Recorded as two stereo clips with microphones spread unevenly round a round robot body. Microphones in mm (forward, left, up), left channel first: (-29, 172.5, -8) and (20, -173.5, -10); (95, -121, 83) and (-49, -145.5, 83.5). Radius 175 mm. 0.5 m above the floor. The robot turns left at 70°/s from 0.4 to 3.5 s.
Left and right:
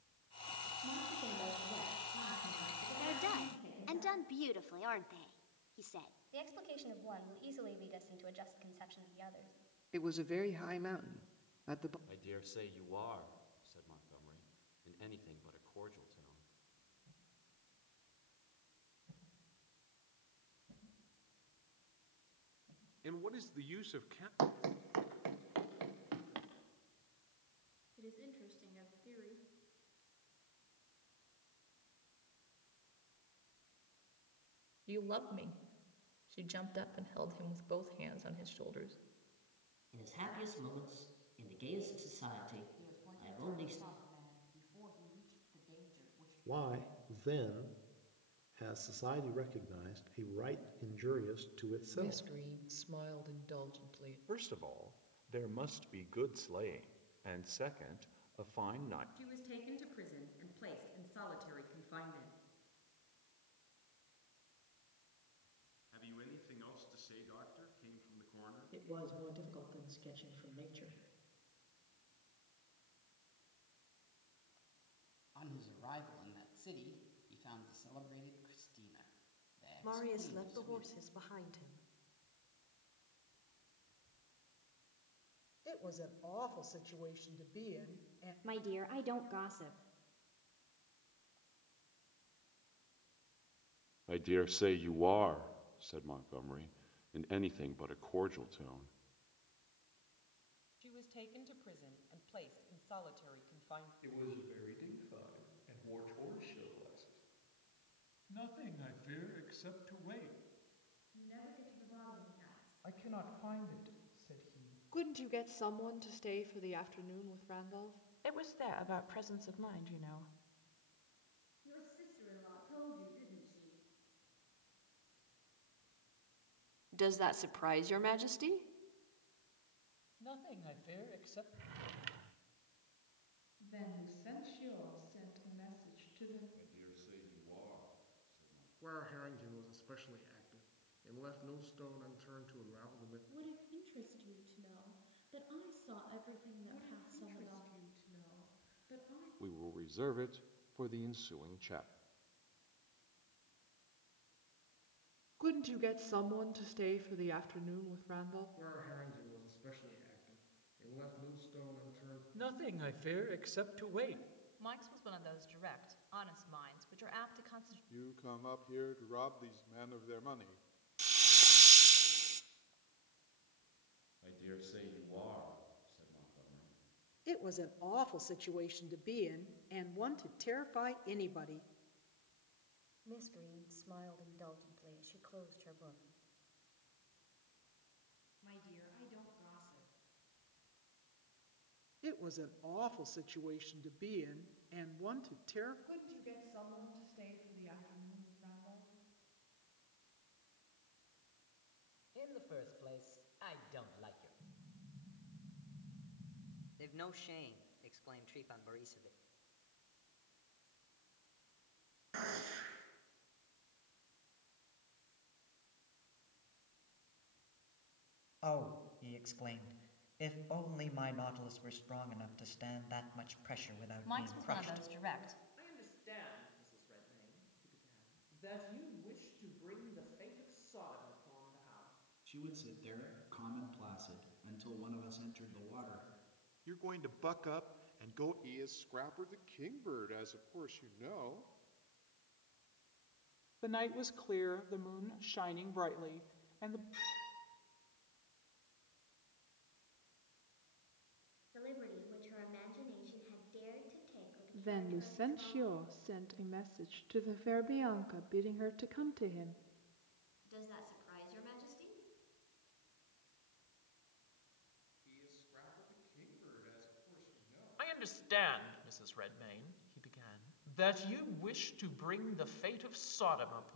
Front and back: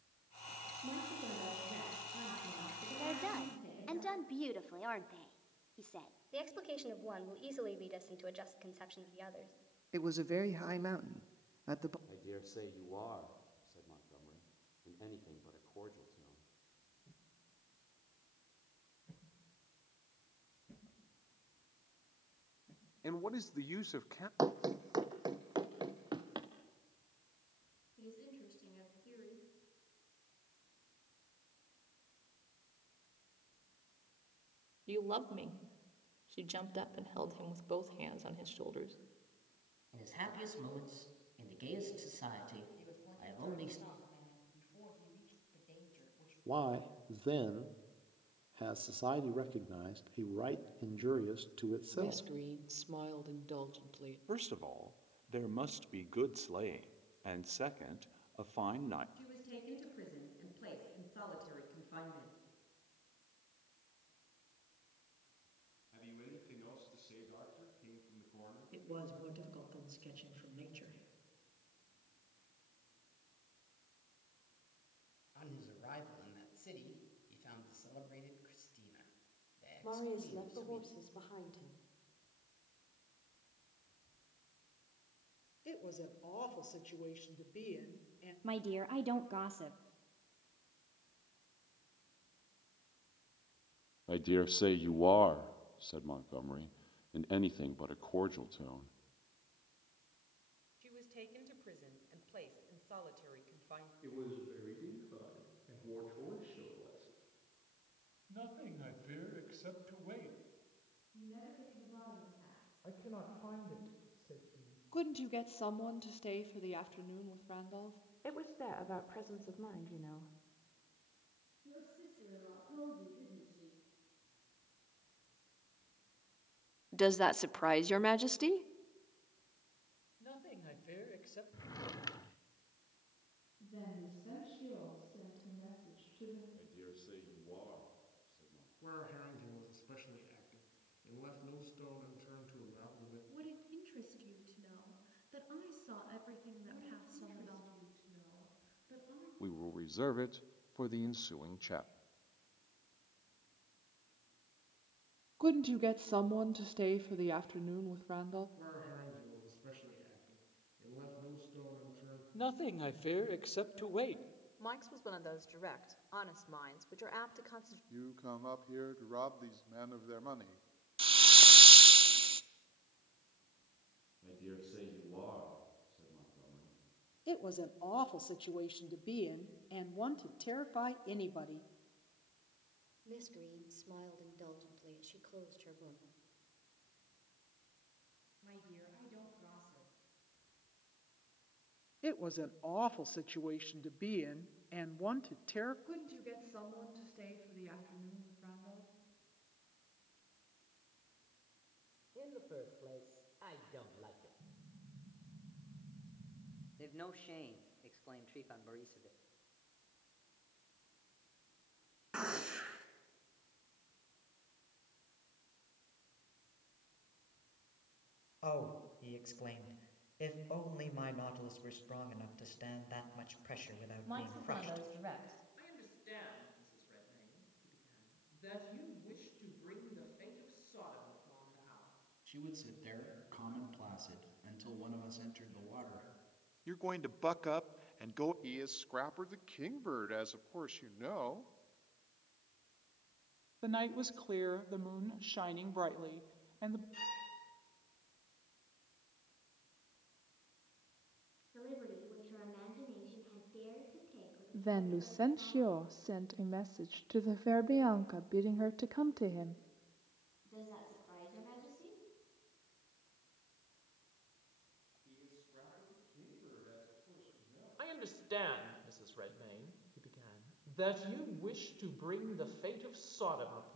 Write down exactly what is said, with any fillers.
They're done, and done beautifully, aren't they? He said. The explication of one will easily lead us into a just conception of the others. It was a very high mountain. At the bo- I dare say you are, said Montgomery, in anything but a cordial tone. And what is the use of cap? It is interesting of the theory. You love me. She jumped up and held him with both hands on his shoulders. In his happiest moments, in the gayest society, I have only... Why, then, has society recognized a right injurious to itself? Mister Reed smiled indulgently. First of all, there must be good slaying, and second, a fine night. He was taken to prison and placed in solitary confinement. Have you anything else to say, Doctor? Came from the coroner. It was more difficult than sketching from nature. On his arrival in that city, he found the celebrated Christina. Marius left the horses behind him. It was an awful situation to be in, and... My dear, I don't gossip. I dare say you are, said Montgomery, in anything but a cordial tone. She was taken to prison and placed in solitary confinement. It was very dignified and wore tortoise-shell glasses. Nothing, I fear, except to wait. You never get to the bottom of that. I cannot find it, said he. Couldn't you get someone to stay for the afternoon with Randolph? It was that about presence of mind, you know. Your sister-in-law told you, didn't she? Does that surprise your Majesty? Nothing, I fear, except... Then Sensual sent a message to the... I dare say you are, said Montgomery. Squire Harrington was especially active and left no stone unturned to arouse the... Would it interest you to know that I saw everything that passed on the balcony? To know that I... We will reserve it for the ensuing chapter. Couldn't you get someone to stay for the afternoon with Randolph? Squire Harrington was especially active and left no stone unturned. Nothing, I fear, except to wait. Mike's was one of those direct, honest minds which are apt to concentrate. You come up here to rob these men of their money. I dare say you are, said Montgomery. It was an awful situation to be in, and one to terrify anybody. Miss Reed smiled indulgently as she closed her book. My dear, I don't gossip. It was an awful situation to be in, and one to terrify... Couldn't you get someone to stay for the afternoon with Randolph? In the first place, I don't like it. They've no shame, exclaimed Trifon Borisovich. Oh, he exclaimed, if only my Nautilus were strong enough to stand that much pressure without Mike's being crushed. Mike's direct. I understand, Missus Redmayne, he began, that you wish to bring the fate of Sodom upon the house. She would sit there, calm and placid, until one of us entered the water. You're going to buck up and go... He is Scrapper the Kingbird, as of course you know. The night was clear, the moon shining brightly, and the... The liberty which her imagination had dared to take with... Then Lucentio sent a message to the fair Bianca, bidding her to come to him. Does that surprise your Majesty? He is Scrapper the Kingbird, as of course you know. I understand, Missus Redmayne, he began, that you wish to bring the fate of Sodom upon...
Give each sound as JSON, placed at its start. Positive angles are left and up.
{"t": 0.8, "sound": "a woman speaking", "azimuth_deg": -120, "distance_m": 9.0}
{"t": 3.0, "sound": "a woman speaking", "azimuth_deg": 125, "distance_m": 0.9}
{"t": 6.3, "sound": "a woman speaking", "azimuth_deg": -85, "distance_m": 2.5}
{"t": 9.9, "sound": "a man speaking", "azimuth_deg": -165, "distance_m": 0.8}
{"t": 12.1, "sound": "a man speaking", "azimuth_deg": 75, "distance_m": 1.8}
{"t": 17.1, "sound": "a whoosh", "azimuth_deg": -70, "distance_m": 7.5}
{"t": 23.0, "sound": "a man speaking", "azimuth_deg": -50, "distance_m": 0.9}
{"t": 24.4, "sound": "running footsteps", "azimuth_deg": -105, "distance_m": 1.1}
{"t": 28.0, "sound": "a woman speaking", "azimuth_deg": 5, "distance_m": 7.5}
{"t": 34.9, "sound": "a woman speaking", "azimuth_deg": -140, "distance_m": 1.8}
{"t": 39.9, "sound": "a man speaking", "azimuth_deg": -150, "distance_m": 4.5}
{"t": 42.8, "sound": "a woman speaking", "azimuth_deg": -5, "distance_m": 4.0}
{"t": 46.5, "sound": "a man speaking", "azimuth_deg": -130, "distance_m": 1.3}
{"t": 51.9, "sound": "a woman speaking", "azimuth_deg": -140, "distance_m": 1.9}
{"t": 54.3, "sound": "a man speaking", "azimuth_deg": -145, "distance_m": 1.1}
{"t": 59.2, "sound": "a woman speaking", "azimuth_deg": 45, "distance_m": 6.5}
{"t": 65.9, "sound": "a man speaking", "azimuth_deg": 60, "distance_m": 5.5}
{"t": 68.7, "sound": "a man speaking", "azimuth_deg": -160, "distance_m": 8.0}
{"t": 75.3, "sound": "a man speaking", "azimuth_deg": 20, "distance_m": 3.5}
{"t": 79.8, "sound": "a woman speaking", "azimuth_deg": 60, "distance_m": 2.0}
{"t": 85.7, "sound": "a woman speaking", "azimuth_deg": 20, "distance_m": 2.5}
{"t": 88.4, "sound": "a woman speaking", "azimuth_deg": -145, "distance_m": 1.0}
{"t": 94.1, "sound": "a man speaking", "azimuth_deg": 5, "distance_m": 0.7}
{"t": 100.8, "sound": "a woman speaking", "azimuth_deg": 170, "distance_m": 2.0}
{"t": 104.0, "sound": "a man speaking", "azimuth_deg": 105, "distance_m": 9.0}
{"t": 108.3, "sound": "a man speaking", "azimuth_deg": 160, "distance_m": 4.0}
{"t": 111.1, "sound": "a woman speaking", "azimuth_deg": 80, "distance_m": 7.5}
{"t": 112.8, "sound": "a woman speaking", "azimuth_deg": 80, "distance_m": 3.0}
{"t": 114.9, "sound": "a woman speaking", "azimuth_deg": 35, "distance_m": 1.1}
{"t": 118.2, "sound": "a woman speaking", "azimuth_deg": 85, "distance_m": 1.4}
{"t": 121.7, "sound": "a woman speaking", "azimuth_deg": 130, "distance_m": 6.5}
{"t": 126.9, "sound": "a woman speaking", "azimuth_deg": -75, "distance_m": 1.0}
{"t": 130.2, "sound": "a man speaking", "azimuth_deg": 25, "distance_m": 2.0}
{"t": 131.5, "sound": "a drawer", "azimuth_deg": -55, "distance_m": 0.8}
{"t": 133.6, "sound": "a woman speaking", "azimuth_deg": 75, "distance_m": 7.5}
{"t": 136.5, "sound": "a man speaking", "azimuth_deg": -45, "distance_m": 9.0}
{"t": 138.8, "sound": "a man speaking", "azimuth_deg": 5, "distance_m": 4.5}
{"t": 143.3, "sound": "a woman speaking", "azimuth_deg": -155, "distance_m": 6.5}
{"t": 146.7, "sound": "a woman speaking", "azimuth_deg": 160, "distance_m": 7.5}
{"t": 149.4, "sound": "a man speaking", "azimuth_deg": -15, "distance_m": 0.7}
{"t": 155.4, "sound": "a woman speaking", "azimuth_deg": -125, "distance_m": 1.0}
{"t": 158.6, "sound": "a man speaking", "azimuth_deg": 160, "distance_m": 7.0}
{"t": 162.3, "sound": "a man speaking", "azimuth_deg": -30, "distance_m": 1.4}
{"t": 164.6, "sound": "a woman speaking", "azimuth_deg": -55, "distance_m": 1.9}
{"t": 167.9, "sound": "a man speaking", "azimuth_deg": 155, "distance_m": 0.9}
{"t": 171.0, "sound": "a hiss", "azimuth_deg": -140, "distance_m": 0.9}
{"t": 174.2, "sound": "a man speaking", "azimuth_deg": 100, "distance_m": 8.5}
{"t": 177.3, "sound": "a woman speaking", "azimuth_deg": 45, "distance_m": 1.1}
{"t": 183.1, "sound": "a woman speaking", "azimuth_deg": -165, "distance_m": 2.5}
{"t": 188.4, "sound": "a woman speaking", "azimuth_deg": 150, "distance_m": 8.0}
{"t": 192.0, "sound": "a woman speaking", "azimuth_deg": -65, "distance_m": 1.0}
{"t": 195.8, "sound": "a woman speaking", "azimuth_deg": -80, "distance_m": 7.0}
{"t": 202.2, "sound": "a man speaking", "azimuth_deg": 110, "distance_m": 1.9}
{"t": 204.4, "sound": "an explosion", "azimuth_deg": -165, "distance_m": 4.0}
{"t": 206.8, "sound": "a man speaking", "azimuth_deg": 90, "distance_m": 1.5}
{"t": 212.1, "sound": "a gunshot", "azimuth_deg": -85, "distance_m": 4.0}
{"t": 218.4, "sound": "a man speaking", "azimuth_deg": 35, "distance_m": 2.5}
{"t": 224.1, "sound": "a woman speaking", "azimuth_deg": 115, "distance_m": 3.5}
{"t": 225.6, "sound": "a woman speaking", "azimuth_deg": 15, "distance_m": 9.5}
{"t": 232.3, "sound": "a man speaking", "azimuth_deg": -155, "distance_m": 6.0}
{"t": 236.7, "sound": "a man speaking", "azimuth_deg": -80, "distance_m": 1.1}
{"t": 238.4, "sound": "a man speaking", "azimuth_deg": -95, "distance_m": 0.9}
{"t": 243.6, "sound": "a woman speaking", "azimuth_deg": 170, "distance_m": 1.1}
{"t": 246.9, "sound": "a violin", "azimuth_deg": 50, "distance_m": 5.0}
{"t": 251.5, "sound": "a woman speaking", "azimuth_deg": 95, "distance_m": 8.5}
{"t": 254.5, "sound": "a woman speaking", "azimuth_deg": -115, "distance_m": 0.8}
{"t": 260.4, "sound": "a woman speaking", "azimuth_deg": 85, "distance_m": 7.0}
{"t": 265.1, "sound": "a man speaking", "azimuth_deg": 130, "distance_m": 9.5}
{"t": 267.8, "sound": "a woman speaking", "azimuth_deg": 125, "distance_m": 1.8}